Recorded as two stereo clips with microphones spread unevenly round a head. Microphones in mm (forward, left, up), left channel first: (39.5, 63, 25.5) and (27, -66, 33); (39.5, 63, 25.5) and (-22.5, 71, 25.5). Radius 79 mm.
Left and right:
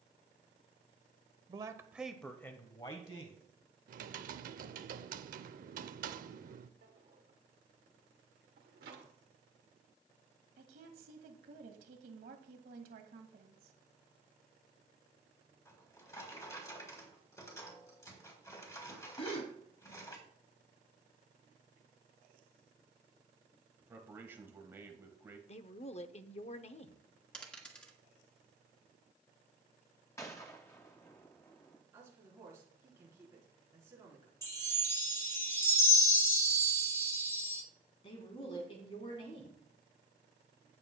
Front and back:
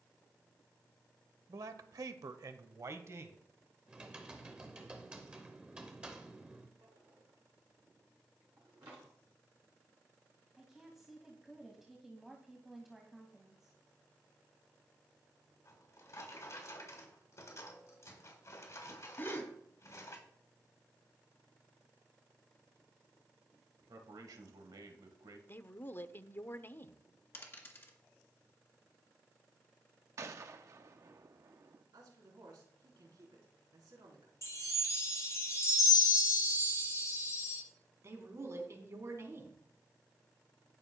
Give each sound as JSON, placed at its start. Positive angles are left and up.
{"t": 1.5, "sound": "a man speaking", "azimuth_deg": -150, "distance_m": 0.8}
{"t": 3.9, "sound": "typing on a keyboard", "azimuth_deg": -110, "distance_m": 0.7}
{"t": 6.8, "sound": "a drawer", "azimuth_deg": -125, "distance_m": 1.7}
{"t": 10.6, "sound": "a woman speaking", "azimuth_deg": -100, "distance_m": 1.8}
{"t": 15.7, "sound": "a drawer", "azimuth_deg": 20, "distance_m": 3.5}
{"t": 19.2, "sound": "a gasp", "azimuth_deg": 45, "distance_m": 2.5}
{"t": 23.8, "sound": "a man speaking", "azimuth_deg": -170, "distance_m": 1.5}
{"t": 25.5, "sound": "a man speaking", "azimuth_deg": 50, "distance_m": 0.7}
{"t": 27.3, "sound": "a dropped coin", "azimuth_deg": 5, "distance_m": 1.7}
{"t": 30.2, "sound": "a gunshot", "azimuth_deg": 160, "distance_m": 0.7}
{"t": 31.9, "sound": "a man speaking", "azimuth_deg": -165, "distance_m": 3.5}
{"t": 34.4, "sound": "a chime", "azimuth_deg": 15, "distance_m": 2.5}
{"t": 38.0, "sound": "a man speaking", "azimuth_deg": 140, "distance_m": 3.5}